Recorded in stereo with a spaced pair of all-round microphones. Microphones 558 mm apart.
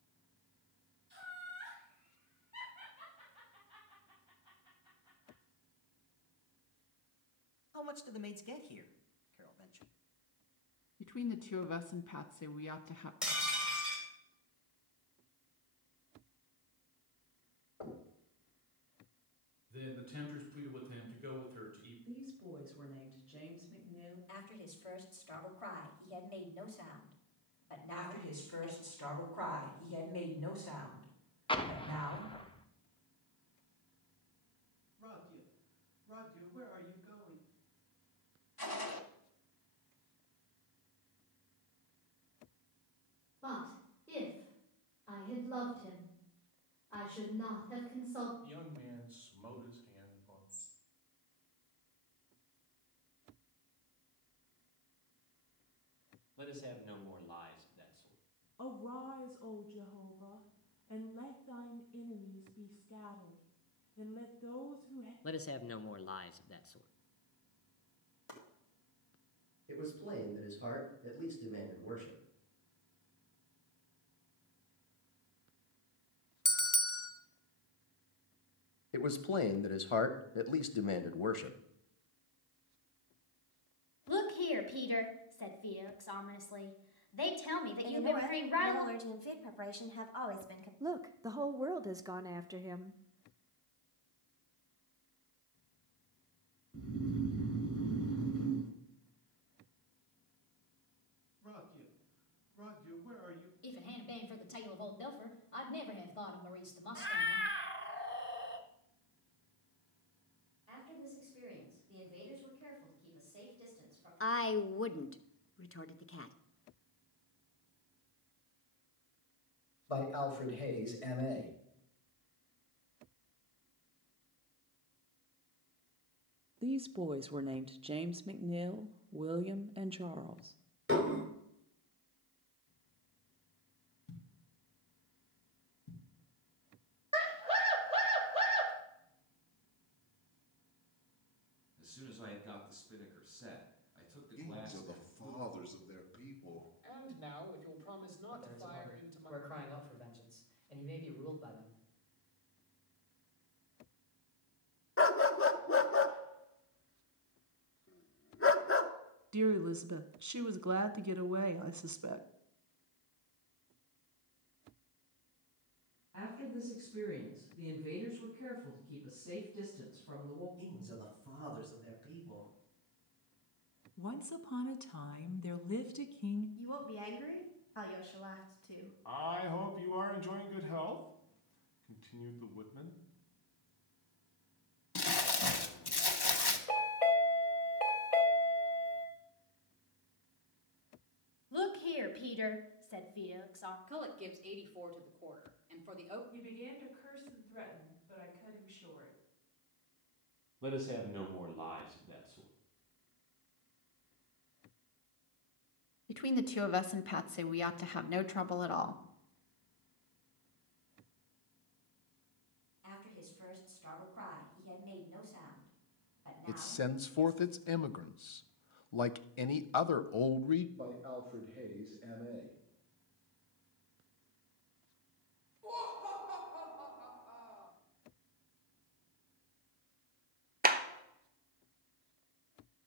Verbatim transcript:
How much do the maids get here? Carol ventured. Between the two of us and Patsy, we ought to have... Then the temptress pleaded with him to go with her to eat. These boys were named James McNeil. After his first startled cry, he had made no sound. But now... After his first startled cry, he had made no sound. But now... Roger, Roger, where are you going? But if I had loved him, I should not have consulted. The young man smote his hand upon. Let us have no more lies of that sort. Arise, O Jehovah, and let thine enemies be scattered, and let those who have... Let us have no more lies of that sort. It was plain that his heart at least demanded worship. It was plain that his heart at least demanded worship. Look here, Peter, said Felix ominously. They tell me that and you've you been praying right along. Metallurgy and food preparation have always been... Look, the whole world has gone after him. Roger, Roger, where are you? If it hadn't been for the tale of old Duffer, I'd never have thought of Maurice the Mustanger. After this experience, the invaders were careful to keep a safe distance from... I wouldn't, retorted the cat. By Alfred Hayes, M A These boys were named James McNeil, William, and Charles. As soon as I had got the spinnaker set, I took the glass... These are the fathers of their people. And now, if you'll promise not to fire into my... We're crying out for vengeance, and you may be ruled by them. Dear Elizabeth, she was glad to get away, I suspect. After this experience, the invaders were careful to keep a safe distance from the Kings are the fathers of their people. Once upon a time, there lived a king... You won't be angry? Alyosha laughed too. I hope you are enjoying good health, continued the woodman. Look here, Peter, said Felix. Cullet gives eighty-four to the quarter, and for the oak... He began to curse and threaten, but I cut him short. Let us have no more lies of that sort. Between the two of us and Patsy, we ought to have no trouble at all. After his first startled cry, he had made no sound. But now... It sends forth its immigrants, like any other old reed by Alfred Hayes, M A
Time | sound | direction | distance
1.1 | laughter | 20° right (ahead or behind) | 3.5 m
7.7 | a man speaking | 55° left (ahead or behind) | 1.1 m
11.0 | a woman speaking | 35° left (ahead or behind) | 0.5 m
13.2 | dishes clattering | centre (ahead or behind) | 3 m
17.8 | knocking | 70° left (ahead or behind) | 2.5 m
19.7 | a man speaking | 15° right (ahead or behind) | 3 m
22.1 | a woman speaking | 25° right (ahead or behind) | 5.5 m
24.3 | a woman speaking | 70° left (ahead or behind) | 2.5 m
27.9 | a woman speaking | 30° left (ahead or behind) | 3.5 m
31.5 | an explosion | 10° left (ahead or behind) | 0.6 m
35.0 | a man speaking | 20° right (ahead or behind) | 7 m
38.6 | a gunshot | 40° left (ahead or behind) | 1.4 m
43.4 | a woman speaking | 5° left (ahead or behind) | 5 m
48.4 | a man speaking | 5° right (ahead or behind) | 5 m
50.5 | a bird | 15° left (ahead or behind) | 4 m
56.4 | a man speaking | 50° left (ahead or behind) | 2 m
58.6 | a woman speaking | 30° left (ahead or behind) | 1.2 m
65.2 | a man speaking | 25° left (ahead or behind) | 0.5 m
68.3 | chopping | 65° left (ahead or behind) | 2 m
69.7 | a man speaking | 25° right (ahead or behind) | 6 m
76.5 | a bell | 35° left (ahead or behind) | 1.1 m
78.9 | a man speaking | 60° left (ahead or behind) | 0.8 m
84.1 | a woman speaking | 40° left (ahead or behind) | 1.4 m
87.8 | a woman speaking | 50° left (ahead or behind) | 1.5 m
90.8 | a woman speaking | 5° right (ahead or behind) | 0.6 m
96.7 | snoring | 25° right (ahead or behind) | 1.6 m
101.4 | a man speaking | 25° right (ahead or behind) | 5 m
103.6 | a woman speaking | 70° left (ahead or behind) | 2.5 m
107.0 | a cat meowing | 20° left (ahead or behind) | 1.3 m
110.7 | a woman speaking | 10° right (ahead or behind) | 5 m
114.2 | a woman speaking | 25° left (ahead or behind) | 0.6 m
119.9 | a man speaking | 75° left (ahead or behind) | 2.5 m
126.6 | a woman speaking | 10° right (ahead or behind) | 0.5 m
130.9 | dishes clattering | 20° right (ahead or behind) | 2.5 m
134.1 | a thud | 60° left (ahead or behind) | 2 m
137.1 | a scream | 10° right (ahead or behind) | 2.5 m
141.8 | a man speaking | 25° right (ahead or behind) | 5 m
144.4 | a man speaking | 20° left (ahead or behind) | 1.7 m
146.8 | a man speaking | 80° left | 2.5 m
148.3 | a man speaking | centre (ahead or behind) | 4.5 m
155.0 | a dog barking | 25° left (ahead or behind) | 0.5 m
159.3 | a woman speaking | 30° right (ahead or behind) | 0.7 m
166.1 | a woman speaking | 30° right (ahead or behind) | 6.5 m
170.6 | a man speaking | 20° right (ahead or behind) | 7 m
174.0 | a woman speaking | 30° left (ahead or behind) | 1.0 m
176.6 | a woman speaking | 45° left (ahead or behind) | 1.7 m
179.1 | a man speaking | 40° left (ahead or behind) | 1.2 m
184.9 | crumpling | 45° left (ahead or behind) | 0.9 m
186.7 | a chime | 75° left (ahead or behind) | 1.9 m
191.5 | a woman speaking | 50° left (ahead or behind) | 1.2 m
193.9 | a woman speaking | 10° right (ahead or behind) | 2 m
196.3 | a woman speaking | 15° right (ahead or behind) | 6.5 m
200.6 | a man speaking | 35° right (ahead or behind) | 1.5 m
206.1 | a woman speaking | 65° left (ahead or behind) | 0.8 m
212.8 | a woman speaking | 30° right (ahead or behind) | 5.5 m
216.5 | a man speaking | 60° left (ahead or behind) | 0.6 m
220.8 | a man speaking | 15° right (ahead or behind) | 1.6 m
225.6 | laughter | centre (ahead or behind) | 4.5 m
230.6 | a clap | 15° right (ahead or behind) | 0.9 m